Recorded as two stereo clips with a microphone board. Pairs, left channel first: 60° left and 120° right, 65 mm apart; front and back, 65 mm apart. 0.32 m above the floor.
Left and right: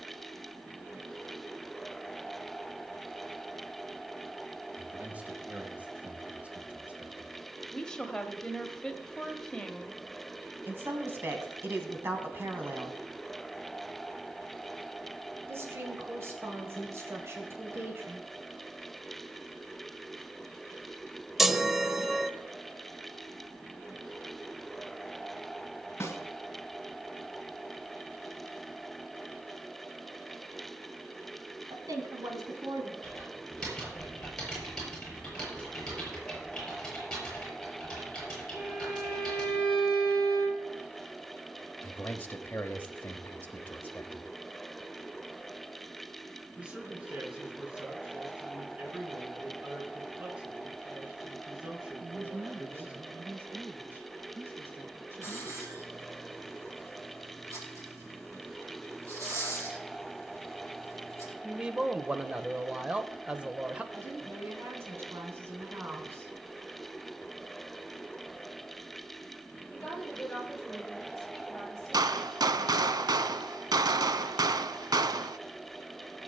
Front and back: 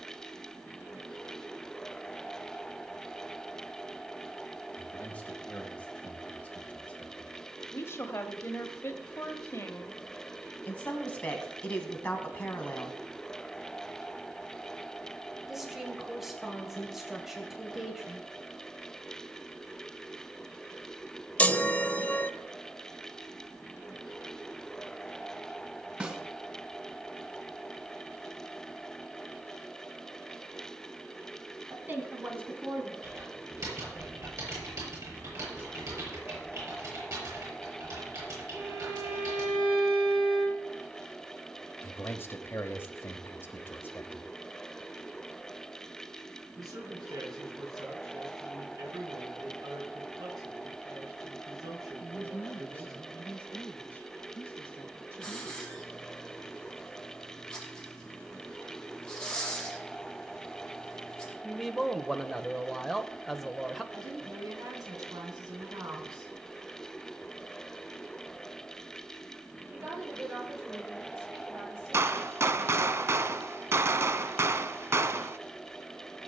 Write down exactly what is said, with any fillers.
Once the air was filtered through the tube. We shall have a dinner fit for a king. In some respects, it is without a parallel. This dream corresponds in its structure to a daydream. Think of what is before you. I glanced at Perry as the phantom teacher expected. The circumstances were such as to leave everyone in utter perplexity as to the presumption He is or not the visit. wizard, he is age. He's the central teacher. We leave on one another a while, as the Lord help. I didn't know you had such classes in the house. We thought it a good opportunity to speak about a secret.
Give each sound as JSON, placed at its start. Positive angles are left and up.
{"t": 4.8, "sound": "a man speaking", "azimuth_deg": -60, "distance_m": 2.0}
{"t": 7.7, "sound": "a woman speaking", "azimuth_deg": -15, "distance_m": 1.5}
{"t": 10.7, "sound": "a woman speaking", "azimuth_deg": -65, "distance_m": 2.5}
{"t": 15.5, "sound": "a woman speaking", "azimuth_deg": -95, "distance_m": 2.0}
{"t": 21.4, "sound": "a chime", "azimuth_deg": -40, "distance_m": 0.9}
{"t": 26.0, "sound": "a snare drum", "azimuth_deg": 110, "distance_m": 2.0}
{"t": 31.7, "sound": "a woman speaking", "azimuth_deg": -125, "distance_m": 2.5}
{"t": 33.0, "sound": "typing on a keyboard", "azimuth_deg": 145, "distance_m": 8.0}
{"t": 38.5, "sound": "a violin", "azimuth_deg": 140, "distance_m": 4.0}
{"t": 41.8, "sound": "a man speaking", "azimuth_deg": 20, "distance_m": 1.0}
{"t": 46.6, "sound": "a man speaking", "azimuth_deg": 170, "distance_m": 4.0}
{"t": 52.0, "sound": "a woman speaking", "azimuth_deg": -65, "distance_m": 3.5}
{"t": 55.2, "sound": "a hiss", "azimuth_deg": -80, "distance_m": 4.5}
{"t": 61.4, "sound": "a man speaking", "azimuth_deg": -85, "distance_m": 0.8}
{"t": 63.9, "sound": "a woman speaking", "azimuth_deg": -170, "distance_m": 3.0}
{"t": 69.7, "sound": "a woman speaking", "azimuth_deg": 140, "distance_m": 5.5}
{"t": 71.9, "sound": "a gunshot", "azimuth_deg": -130, "distance_m": 0.5}